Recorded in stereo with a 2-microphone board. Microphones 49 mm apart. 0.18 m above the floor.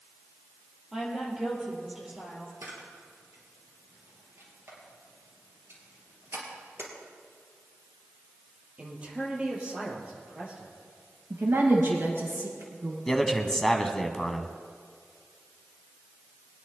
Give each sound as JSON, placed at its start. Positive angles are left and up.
{"t": 0.9, "sound": "a woman speaking", "side_deg": -10, "distance_m": 4.0}
{"t": 2.6, "sound": "a camera shutter", "side_deg": -70, "distance_m": 4.0}
{"t": 8.8, "sound": "a man speaking", "side_deg": -25, "distance_m": 3.5}
{"t": 11.3, "sound": "a woman speaking", "side_deg": -60, "distance_m": 2.5}
{"t": 13.1, "sound": "a man speaking", "side_deg": 10, "distance_m": 1.1}